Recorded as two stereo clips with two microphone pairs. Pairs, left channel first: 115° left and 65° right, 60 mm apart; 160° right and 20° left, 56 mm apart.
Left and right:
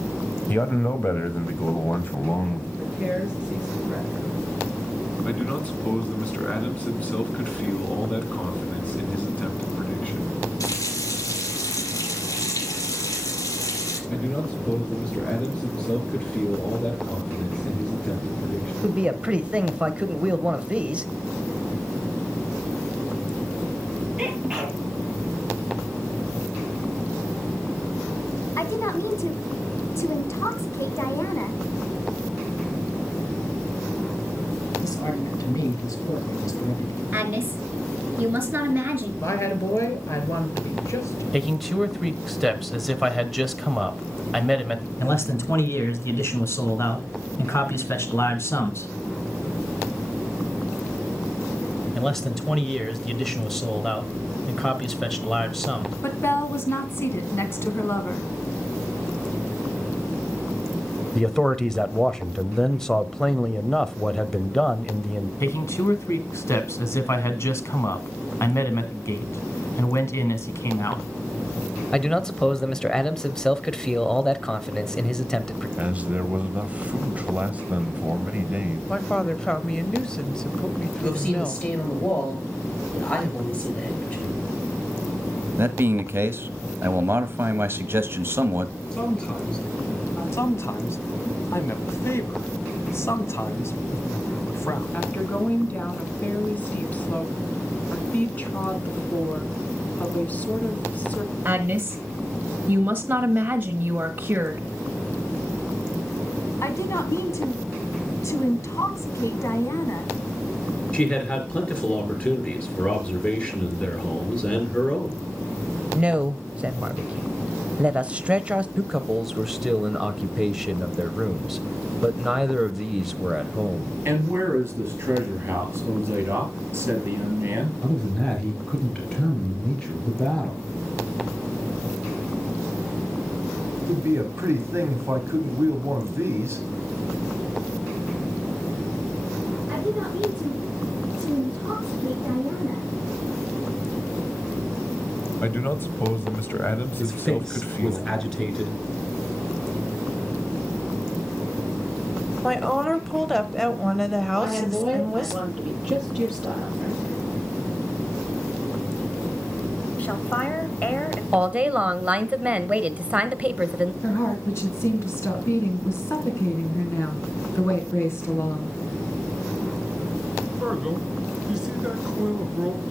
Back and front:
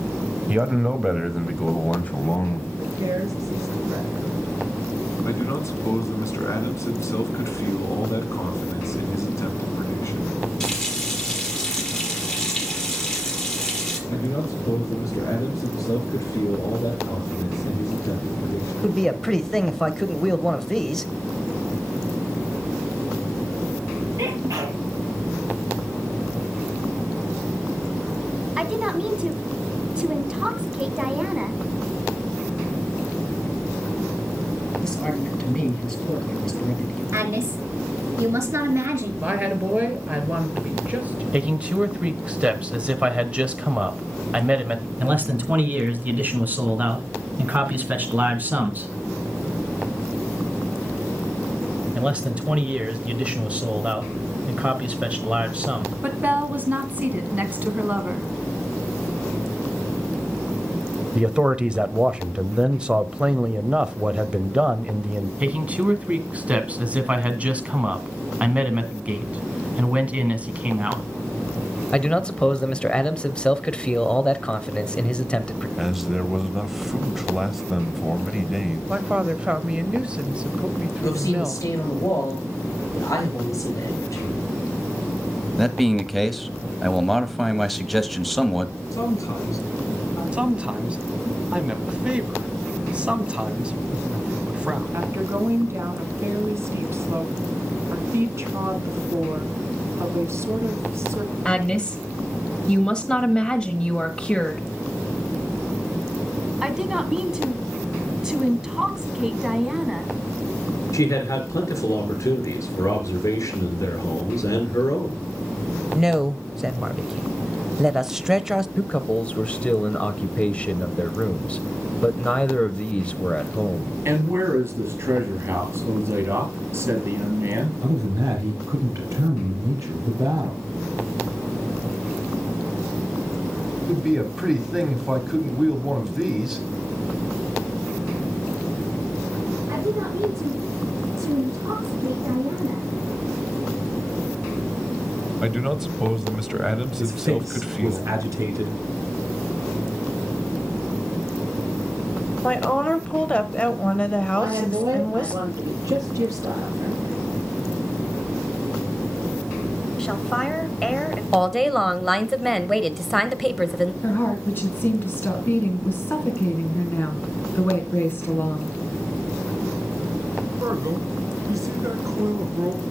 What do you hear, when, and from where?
0.5 s a man speaking: 70° left, 1.6 m; by 2.7 s 165° left, 1.8 m
2.8 s a woman speaking: 10° left, 5 m
5.2 s a man speaking: straight behind, 3 m
10.6 s a running tap: 125° left, 5 m
14.1 s a man speaking: 170° right, 5.5 m
18.8 s a man speaking: 85° right, 1.0 m
24.2 s a sneeze: 10° left, 6 m
28.6 s a woman speaking: 90° left, 2 m
34.8 s a man speaking: 125° left, 5.5 m
37.1 s a woman speaking: 10° right, 4.5 m
39.2 s a woman speaking: 85° left, 4 m
41.3 s a man speaking: 25° left, 1.6 m
45.0 s a man speaking: 80° left, 3 m
51.9 s a man speaking: 35° left, 1.5 m
56.0 s a woman speaking: 75° left, 2.5 m
61.1 s a man speaking: 55° left, 0.9 m
65.4 s a man speaking: 85° left, 1.9 m
71.9 s a man speaking: 170° left, 0.9 m
75.8 s a man speaking: 55° right, 1.2 m
78.9 s a woman speaking: 60° left, 0.9 m
81.0 s a woman speaking: straight behind, 6 m
85.6 s a man speaking: 65° right, 1.2 m
88.9 s a man speaking: 175° right, 5.5 m
90.3 s a man speaking: 90° left, 1.6 m
94.9 s a woman speaking: 55° left, 2.5 m
101.5 s a woman speaking: 90° right, 1.3 m
106.6 s a woman speaking: 100° left, 2.5 m
110.9 s a man speaking: straight behind, 4.5 m
115.9 s a woman speaking: 40° right, 0.9 m
118.8 s a man speaking: 135° right, 0.9 m
124.0 s a man speaking: 15° right, 5.5 m
127.8 s a man speaking: 40° left, 4 m
133.9 s a man speaking: 55° right, 1.8 m
139.7 s a woman speaking: 10° left, 4.5 m
145.4 s a man speaking: 100° left, 1.3 m
147.0 s a man speaking: 35° left, 4 m
152.4 s a woman speaking: 165° right, 1.3 m
154.3 s a woman speaking: 10° left, 7.5 m
160.0 s a woman speaking: 130° left, 1.5 m
161.3 s a woman speaking: 65° right, 1.1 m
164.0 s a woman speaking: 150° left, 3.5 m
170.6 s a man speaking: 10° left, 3 m